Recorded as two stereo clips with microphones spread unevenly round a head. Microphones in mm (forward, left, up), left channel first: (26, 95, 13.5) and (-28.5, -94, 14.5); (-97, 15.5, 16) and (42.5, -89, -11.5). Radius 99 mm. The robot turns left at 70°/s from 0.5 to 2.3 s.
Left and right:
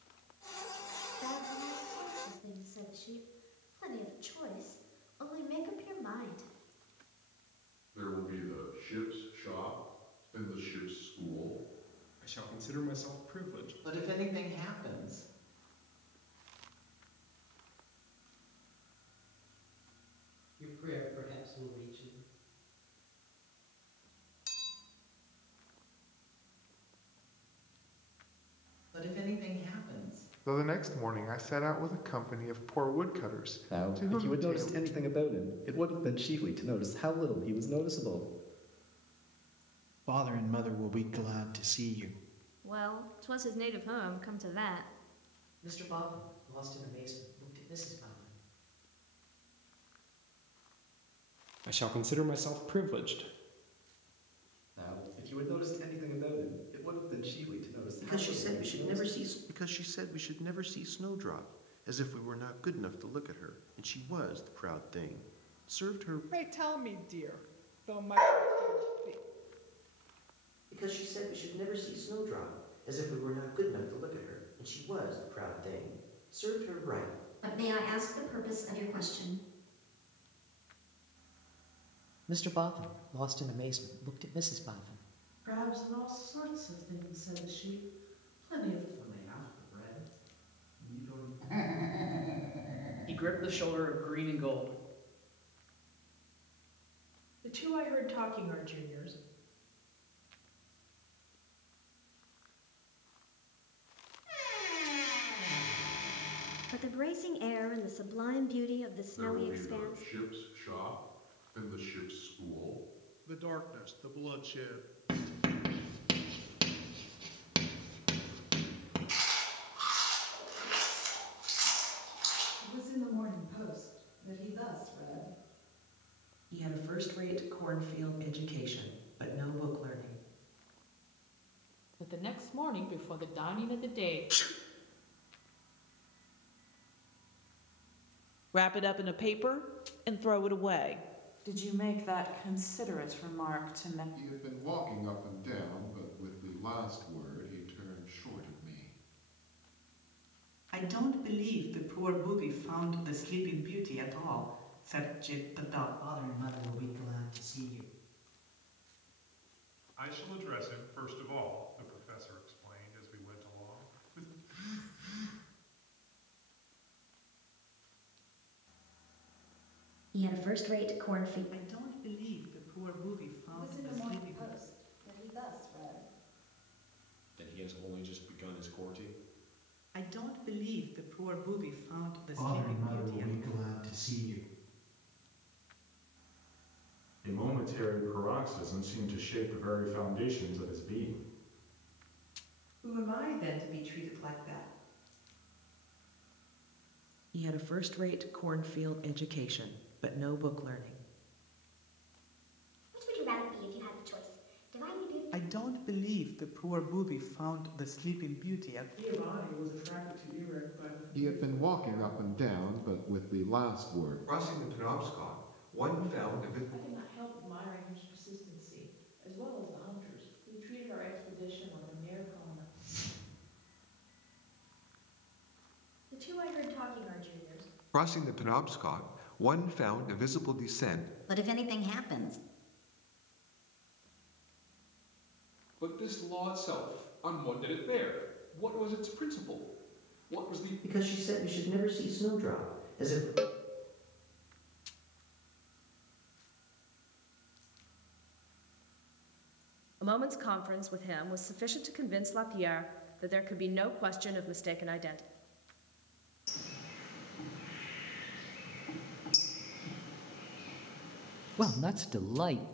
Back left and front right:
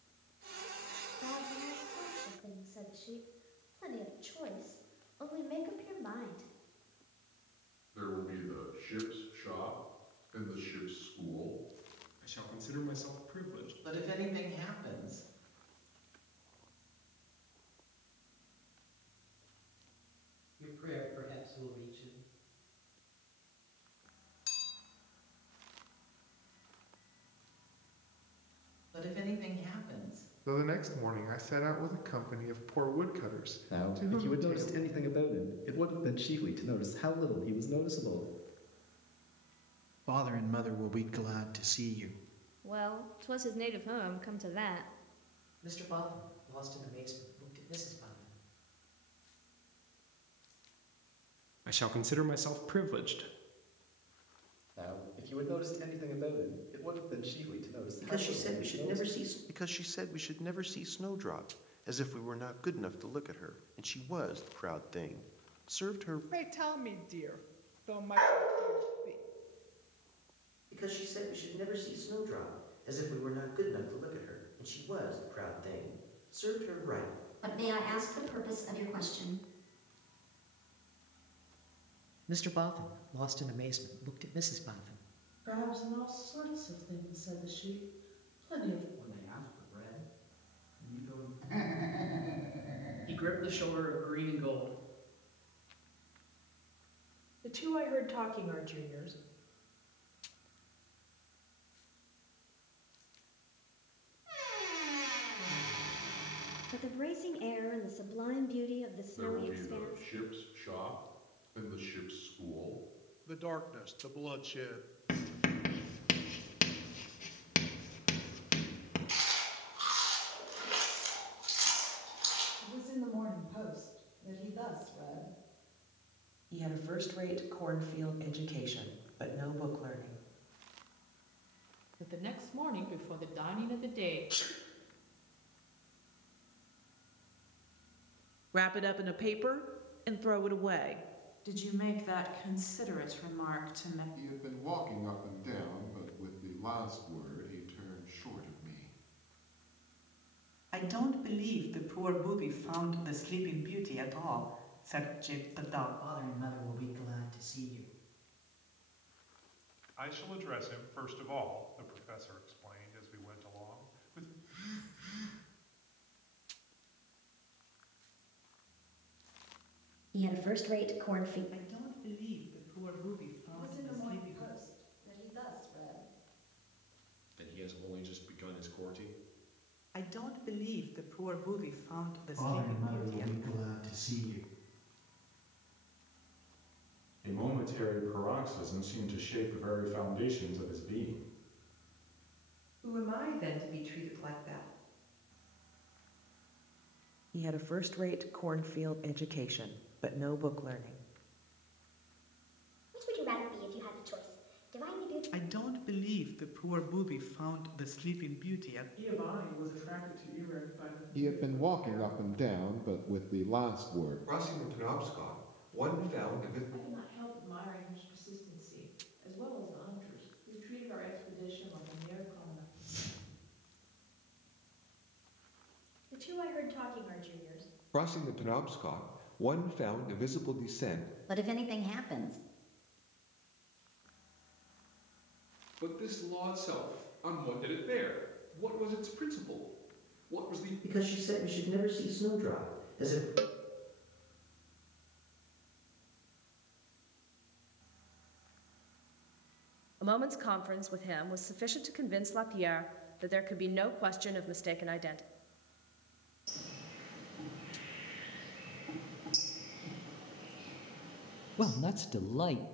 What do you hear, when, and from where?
1.2 s a woman speaking: 130° left, 2 m; by 6.5 s 55° left, 2 m
7.9 s a man speaking: 55° right, 5.5 m
12.2 s a man speaking: 115° left, 1.8 m
13.8 s a woman speaking: 35° right, 4 m
20.6 s a man speaking: 40° right, 5.5 m
24.5 s a bell: 125° left, 1.4 m
28.9 s a woman speaking: 60° right, 4.5 m
30.5 s a man speaking: 15° right, 1.0 m
33.7 s a man speaking: 165° left, 1.6 m
40.1 s a man speaking: 55° right, 0.9 m
42.6 s a woman speaking: 80° right, 0.7 m
45.6 s a man speaking: 70° right, 4.5 m
51.7 s a man speaking: 45° right, 0.6 m
54.8 s a man speaking: 105° right, 3 m
58.0 s a man speaking: 80° right, 2.5 m
59.5 s a man speaking: 120° right, 0.7 m
66.3 s a woman speaking: 55° right, 0.8 m
68.2 s a dog barking: 30° right, 4 m
70.7 s a man speaking: 40° right, 4.5 m
77.4 s a woman speaking: 65° right, 6 m
82.3 s a man speaking: 40° right, 0.9 m
85.5 s a woman speaking: 95° right, 5.5 m
89.0 s a man speaking: 85° right, 6 m
91.4 s laughter: 40° right, 4 m
93.1 s a man speaking: 15° right, 2.5 m
97.4 s a woman speaking: 105° right, 2.5 m
104.3 s a squeak: 35° left, 1.6 m
106.7 s a woman speaking: 85° left, 0.7 m
109.2 s a man speaking: 85° right, 3.5 m
113.3 s a man speaking: 120° right, 1.0 m
115.1 s writing: 175° right, 1.0 m
119.1 s chewing: 95° right, 4.5 m
122.6 s a woman speaking: 85° right, 6.5 m
126.5 s a woman speaking: 110° right, 3 m
132.0 s a woman speaking: 10° left, 1.3 m
134.3 s a sneeze: 70° left, 1.0 m
138.5 s a woman speaking: 10° left, 0.5 m
141.4 s a woman speaking: 150° left, 1.6 m
144.2 s a man speaking: 110° right, 3 m
150.7 s a man speaking: 110° right, 2.5 m
156.0 s a man speaking: 50° right, 6 m
160.0 s a man speaking: 115° right, 2.5 m
164.4 s a phone buzzing: 65° right, 6 m
170.1 s a woman speaking: 75° right, 2 m
171.5 s a man speaking: 85° left, 1.8 m
173.5 s a woman speaking: 30° right, 4 m
177.4 s a man speaking: 45° right, 2 m
179.9 s a man speaking: 140° right, 1.6 m
182.4 s a man speaking: 20° right, 4 m
187.2 s a man speaking: 95° right, 5.5 m
192.8 s a woman speaking: 70° right, 3.5 m
197.3 s a woman speaking: 110° right, 0.9 m
202.9 s a woman speaking: 105° right, 3 m
205.3 s a man speaking: 145° left, 0.9 m
209.0 s a woman speaking: 45° right, 5 m
211.2 s a man speaking: 90° right, 0.6 m
214.3 s a man speaking: 75° right, 4 m
216.7 s a woman speaking: 45° right, 3.5 m
222.7 s a whoosh: 90° right, 4.5 m
226.1 s a woman speaking: 75° right, 4 m
227.9 s a man speaking: 80° left, 0.7 m
231.3 s a woman speaking: 50° left, 0.9 m
235.8 s a man speaking: 10° left, 2.5 m
240.8 s a man speaking: 20° right, 2 m
243.4 s a cowbell: 20° right, 0.5 m
250.0 s a woman speaking: 65° right, 0.7 m
256.5 s a bird: 30° left, 2 m
261.6 s a man speaking: 170° left, 0.6 m